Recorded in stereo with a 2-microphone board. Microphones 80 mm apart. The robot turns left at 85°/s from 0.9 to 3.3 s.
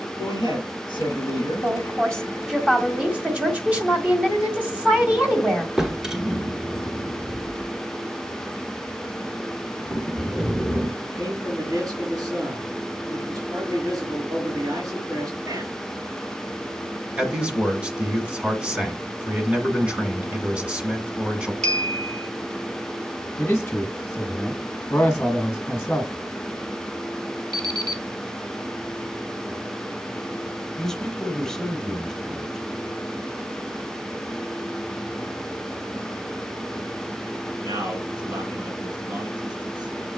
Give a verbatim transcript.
Go ahead, said the leader. Well, of course, if your father leaves the church, we shall not be admitted into society anywhere. Came from the disk of the sun, which was partly visible over the icy crest. At these words, the youth's heart sank, for he had never been trained either as a smith or a jeweler. It is true, said the man, for I saw the host myself. These people are your son here, Mister George. Now, it's not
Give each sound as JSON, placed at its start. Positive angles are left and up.
{"t": 0.2, "sound": "a man speaking", "azimuth_deg": 115, "distance_m": 5.0}
{"t": 1.6, "sound": "a woman speaking", "side_deg": 20, "distance_m": 1.5}
{"t": 5.8, "sound": "a drawer", "side_deg": -5, "distance_m": 1.0}
{"t": 11.0, "sound": "a man speaking", "side_deg": -55, "distance_m": 4.0}
{"t": 15.5, "sound": "whispering", "side_deg": -55, "distance_m": 5.0}
{"t": 17.2, "sound": "a man speaking", "side_deg": -15, "distance_m": 1.8}
{"t": 21.6, "sound": "a clink", "side_deg": 10, "distance_m": 1.2}
{"t": 23.4, "sound": "a man speaking", "side_deg": 20, "distance_m": 1.2}
{"t": 27.5, "sound": "an alarm clock", "side_deg": -55, "distance_m": 1.2}
{"t": 30.8, "sound": "a man speaking", "side_deg": 5, "distance_m": 1.0}
{"t": 37.6, "sound": "a man speaking", "side_deg": -75, "distance_m": 3.5}